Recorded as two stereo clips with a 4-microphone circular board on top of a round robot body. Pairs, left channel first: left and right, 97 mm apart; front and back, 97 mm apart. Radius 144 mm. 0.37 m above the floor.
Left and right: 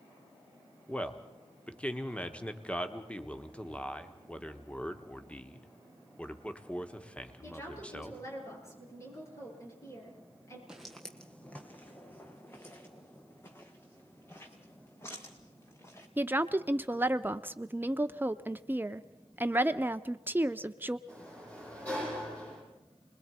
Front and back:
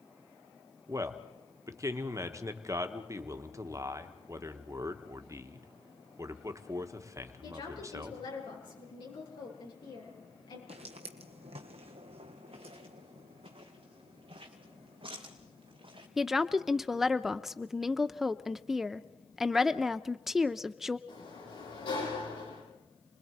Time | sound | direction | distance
0.9 | a man speaking | 160° left | 1.6 m
7.4 | a woman speaking | 30° left | 9 m
10.7 | footsteps | 170° right | 0.5 m
16.2 | a woman speaking | 100° right | 0.8 m
21.1 | a sliding door | 15° left | 9.5 m